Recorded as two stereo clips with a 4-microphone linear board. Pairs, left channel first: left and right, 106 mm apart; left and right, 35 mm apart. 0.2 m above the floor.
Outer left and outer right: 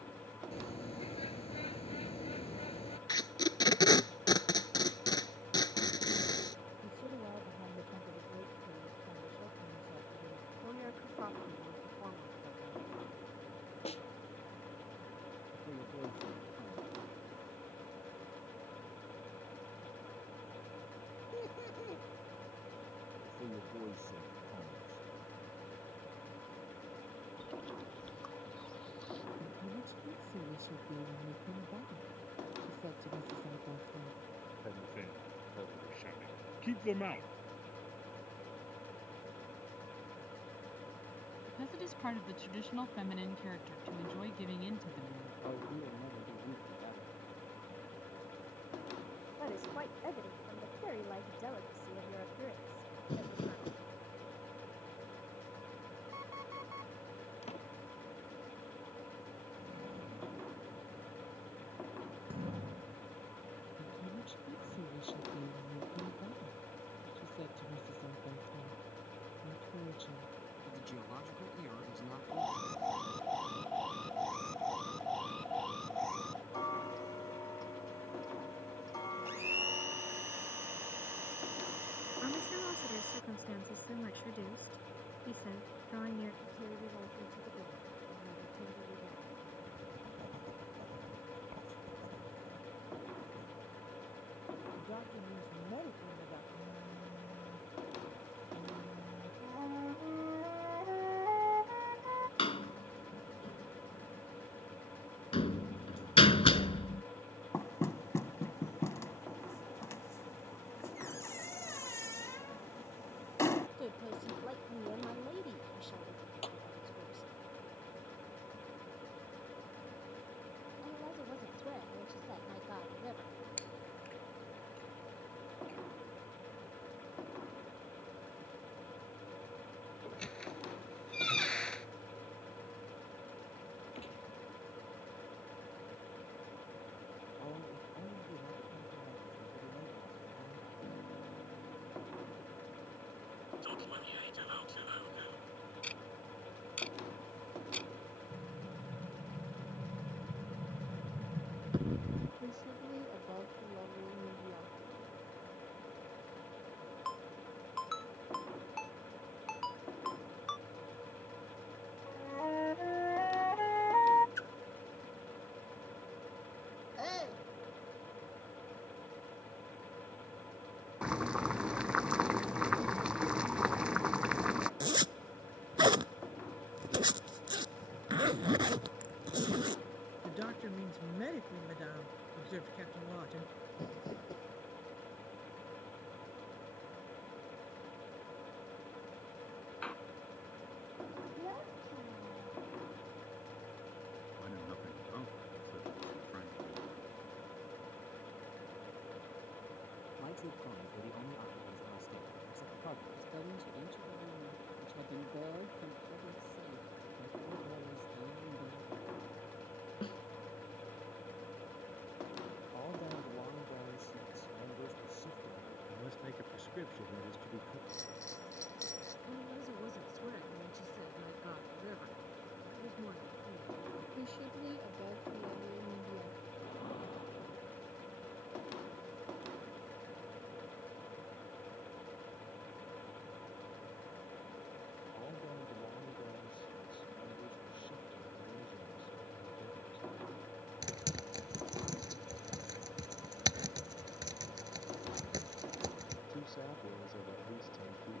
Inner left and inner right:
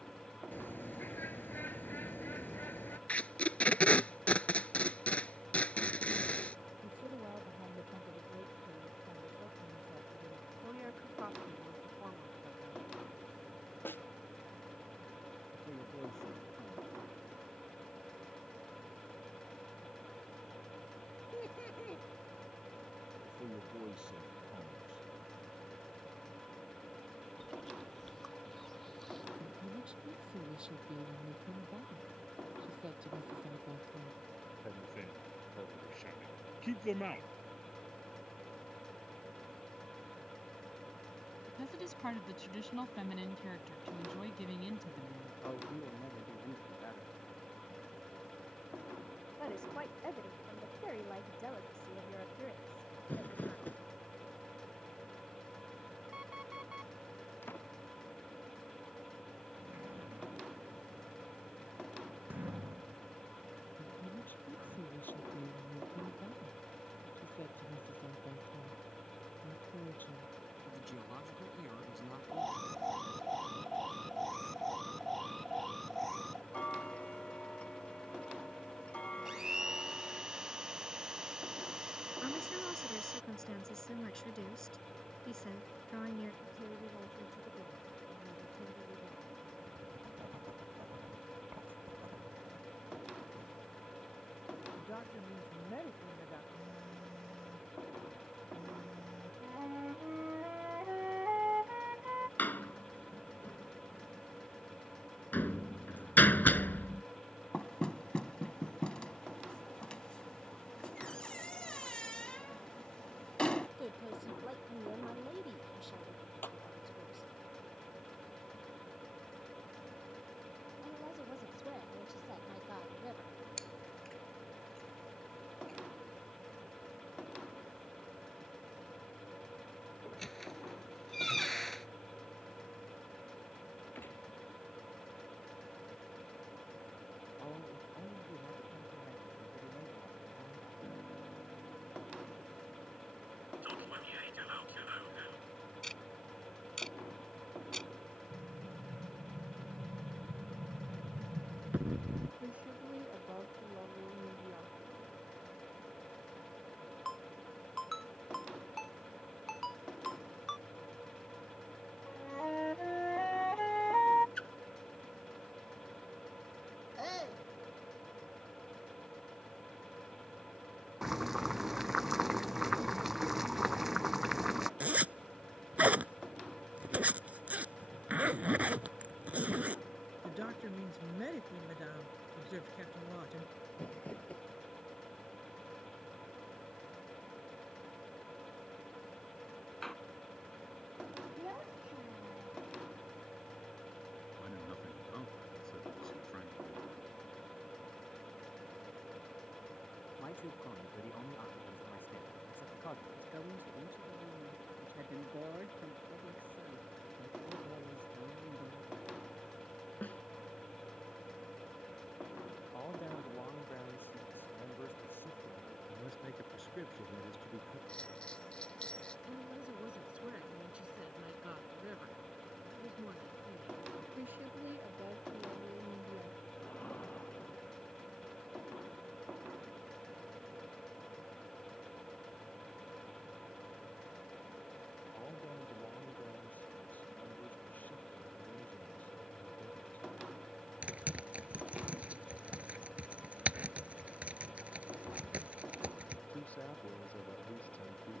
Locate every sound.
0.5 s a bird: 70° left (ahead or behind)
3.1 s tape being pulled: 40° left (ahead or behind)
6.8 s a woman speaking: 50° right (ahead or behind)
10.6 s a woman speaking: 30° right (ahead or behind)
13.8 s a snare drum: 75° left (ahead or behind)
15.5 s a man speaking: 15° left (ahead or behind)
21.3 s laughter: 35° left (ahead or behind)
23.2 s a man speaking: 25° right (ahead or behind)
27.4 s chewing: 10° left (ahead or behind)
29.4 s a woman speaking: 25° right (ahead or behind)
34.6 s a man speaking: 10° left (ahead or behind)
41.5 s a woman speaking: 10° left (ahead or behind)
45.4 s a man speaking: 85° left
49.4 s a woman speaking: 25° left (ahead or behind)
53.1 s crumpling: 60° left (ahead or behind)
56.1 s an alarm clock: 30° right (ahead or behind)
57.4 s a door slam: 85° left
59.5 s a sliding door: 60° right (ahead or behind)
63.8 s a woman speaking: 65° left (ahead or behind)
70.7 s a man speaking: centre (ahead or behind)
72.3 s an alarm: 5° left (ahead or behind)
76.5 s ticking: 40° left (ahead or behind)
79.2 s a blender: 25° right (ahead or behind)
82.2 s a woman speaking: 15° left (ahead or behind)
86.4 s a woman speaking: 5° right (ahead or behind)
89.7 s writing: 75° right (ahead or behind)
94.8 s a woman speaking: 55° left (ahead or behind)
96.5 s a phone buzzing: 20° left (ahead or behind)
99.4 s a flute: 35° right (ahead or behind)
102.4 s a door slam: 65° left (ahead or behind)
107.5 s knocking: 30° left (ahead or behind)
113.8 s a woman speaking: 5° right (ahead or behind)
116.4 s a clap: 75° left (ahead or behind)
120.8 s a woman speaking: 10° right (ahead or behind)
123.6 s chewing: 15° left (ahead or behind)
130.1 s a squeak: 10° left (ahead or behind)
133.9 s a gunshot: 75° left (ahead or behind)
137.4 s a man speaking: 70° left (ahead or behind)
140.8 s a piano: 65° left (ahead or behind)
143.6 s whispering: 55° right (ahead or behind)
145.8 s ticking: 15° left (ahead or behind)
148.3 s an explosion: 50° right (ahead or behind)
152.4 s a woman speaking: 40° right (ahead or behind)
157.1 s a ringtone: 5° left (ahead or behind)
162.1 s a flute: 20° left (ahead or behind)
164.4 s a splash: 30° left (ahead or behind)
167.0 s a shout: 5° left (ahead or behind)
171.0 s boiling: 10° right (ahead or behind)
174.8 s a zipper: 50° right (ahead or behind)
180.2 s a woman speaking: 5° right (ahead or behind)
183.7 s crumpling: 40° left (ahead or behind)
189.8 s a door slam: 10° left (ahead or behind)
191.4 s a child speaking: 35° right (ahead or behind)
194.4 s a man speaking: 15° left (ahead or behind)
200.2 s a man speaking: 65° left (ahead or behind)
203.2 s a woman speaking: 65° right (ahead or behind)
210.0 s a snare drum: 55° left (ahead or behind)
212.7 s a man speaking: 75° left (ahead or behind)
215.9 s a man speaking: 5° left (ahead or behind)
217.9 s a bell: 25° left (ahead or behind)
219.3 s a woman speaking: 35° right (ahead or behind)
224.2 s a woman speaking: 65° right (ahead or behind)
226.6 s a whoosh: 50° left (ahead or behind)
235.1 s a man speaking: 50° left (ahead or behind)
240.8 s typing on a keyboard: 40° right (ahead or behind)
246.3 s a man speaking: 45° left (ahead or behind)